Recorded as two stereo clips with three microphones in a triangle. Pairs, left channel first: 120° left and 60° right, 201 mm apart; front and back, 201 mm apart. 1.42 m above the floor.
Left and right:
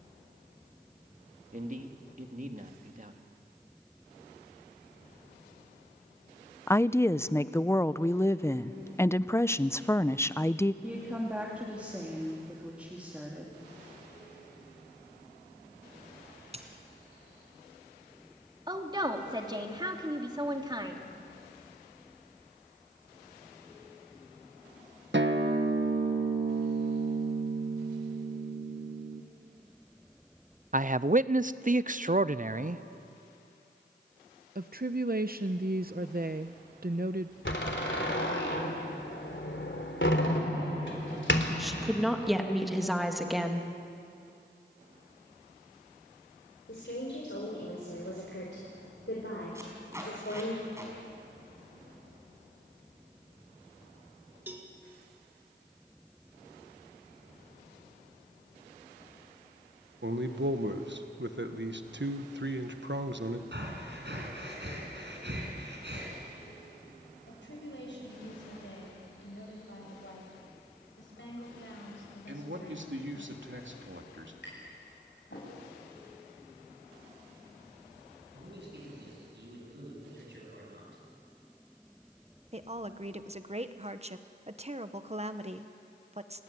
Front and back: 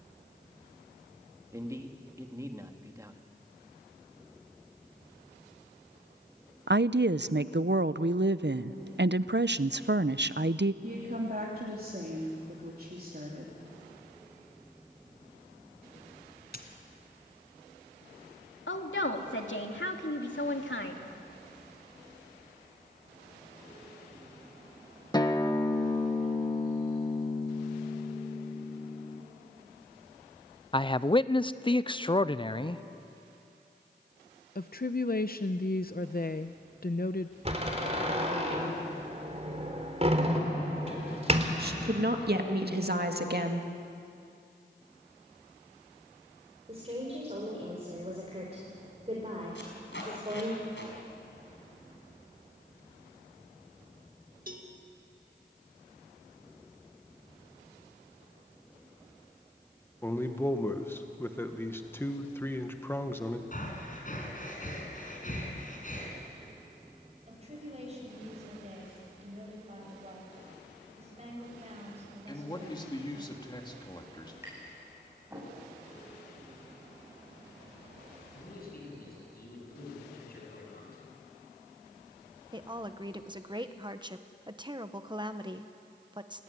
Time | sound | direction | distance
1.5 | a man speaking | 105° right | 2.0 m
6.7 | a woman speaking | 160° right | 0.6 m
10.8 | a woman speaking | 145° right | 2.5 m
16.5 | a dropped coin | 10° right | 2.5 m
18.7 | a woman speaking | 5° left | 2.5 m
25.1 | a guitar | 65° right | 1.5 m
30.7 | a man speaking | 50° right | 0.6 m
34.5 | a woman speaking | 30° right | 0.6 m
37.5 | a door slam | 125° left | 3.5 m
41.6 | a woman speaking | 150° right | 2 m
46.7 | a woman speaking | 125° left | 4 m
49.5 | tape being pulled | 15° left | 5.5 m
54.5 | a cowbell | 140° right | 2 m
60.0 | a man speaking | 75° right | 1.3 m
63.5 | breathing | 45° right | 5 m
67.3 | a woman speaking | 125° left | 9 m
72.3 | a man speaking | 65° right | 2.5 m
74.4 | tapping | 105° left | 8.5 m
78.3 | a man speaking | 35° right | 8.5 m
82.5 | a woman speaking | 115° right | 1.2 m